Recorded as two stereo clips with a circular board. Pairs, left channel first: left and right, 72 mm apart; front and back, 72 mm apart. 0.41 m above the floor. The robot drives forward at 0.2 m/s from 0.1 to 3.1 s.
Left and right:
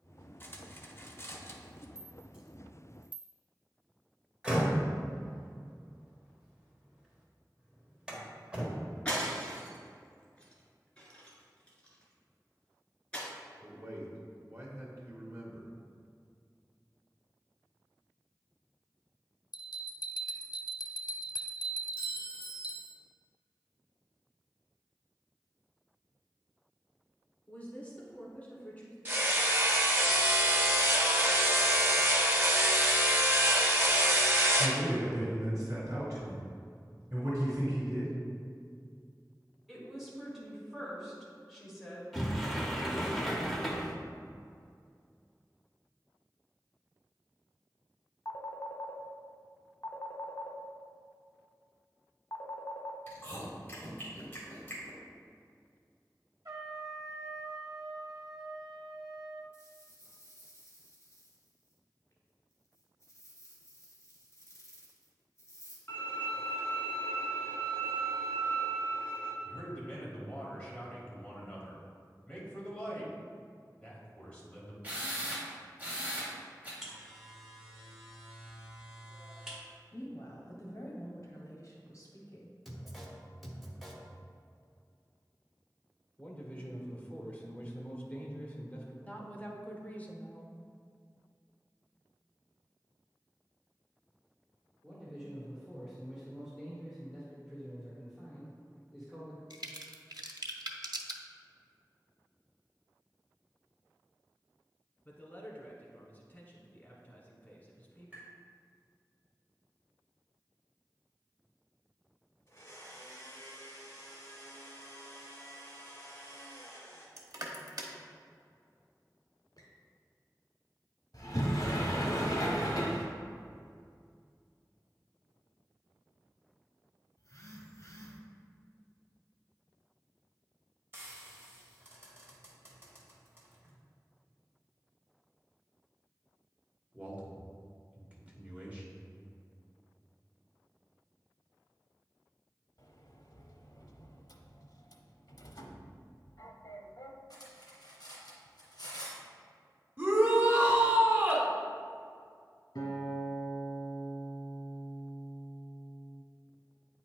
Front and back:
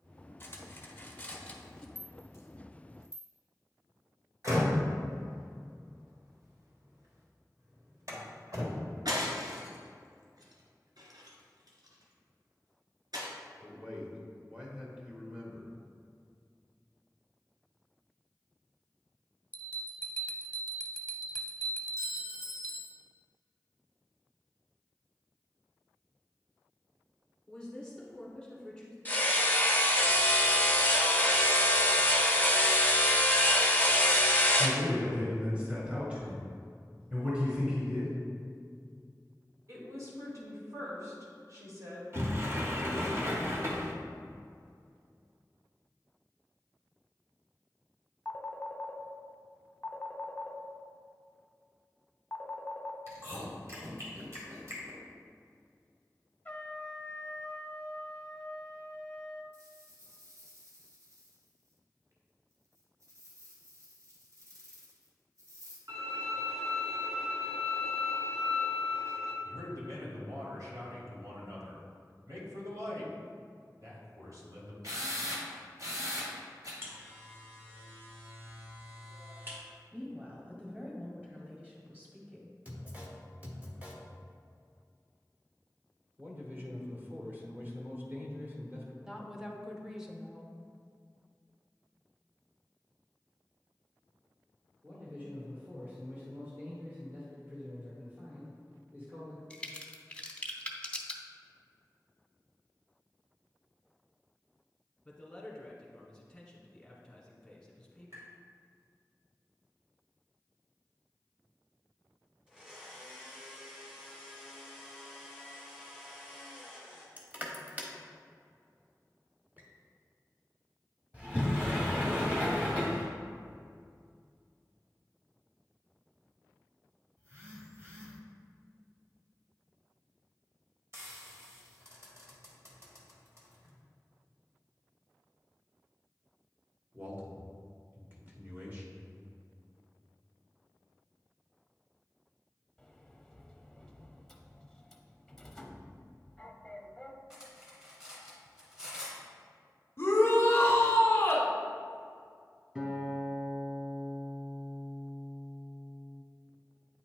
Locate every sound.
0.4 s cutlery clinking: 45° left, 0.8 m; by 1.9 s 70° left, 0.7 m
1.9 s a rattle: 20° right, 1.1 m; by 3.3 s 25° right, 0.9 m
4.4 s a door slam: 160° right, 1.4 m
9.1 s breaking glass: 165° left, 1.4 m
13.6 s a man speaking: 110° right, 1.3 m
19.5 s a bell: 70° left, 0.6 m
22.0 s a clink: 155° left, 1.6 m
27.5 s a woman speaking: 60° left, 1.2 m
29.1 s hammering: 50° right, 0.7 m
34.6 s a man speaking: 110° right, 2.0 m
39.7 s a woman speaking: 175° right, 1.6 m
42.1 s a sliding door: 175° right, 0.8 m
48.2 s a phone ringing: 65° left, 0.6 m
53.1 s chewing: 145° left, 1.9 m
56.5 s a trumpet: 65° right, 0.7 m
59.5 s a rattle: 140° left, 1.4 m
65.9 s a violin: 155° left, 1.5 m
69.4 s a man speaking: 165° left, 1.7 m
74.8 s a drill: 155° right, 2.0 m
76.8 s a buzzer: 165° right, 1.2 m
79.9 s a woman speaking: 115° left, 1.8 m
82.7 s a man speaking: 175° right, 1.1 m
86.2 s a man speaking: 145° left, 1.1 m
89.0 s a woman speaking: 110° left, 0.8 m
94.8 s a man speaking: 170° right, 1.4 m
99.5 s a crack: 70° right, 0.6 m
105.0 s a man speaking: 70° left, 1.2 m
108.1 s tapping: 150° right, 2 m
112.5 s a blender: 105° left, 1.7 m
117.2 s crushing: 115° right, 1.0 m
119.6 s a squeak: 115° left, 1.0 m
121.1 s a sliding door: 115° left, 1.6 m
127.2 s a phone buzzing: 130° left, 1.6 m
130.9 s frying: 140° right, 1.3 m
136.9 s a man speaking: 145° right, 1.4 m
142.8 s a sliding door: 85° left, 0.7 m
147.3 s cutlery clinking: 105° left, 2 m
150.0 s a shout: 40° right, 1.1 m
152.8 s a guitar: 105° left, 1.9 m